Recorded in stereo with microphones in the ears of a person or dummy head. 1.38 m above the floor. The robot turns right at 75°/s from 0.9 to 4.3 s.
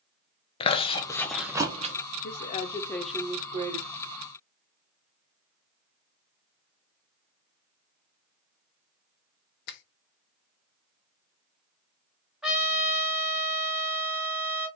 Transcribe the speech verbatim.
His agitation was greater.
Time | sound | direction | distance
0.6 | chewing | 25° left (ahead or behind) | 0.6 m
2.2 | a woman speaking | 120° left | 0.8 m
9.7 | a finger snap | 55° left (ahead or behind) | 0.6 m
12.4 | a trumpet | centre (ahead or behind) | 2 m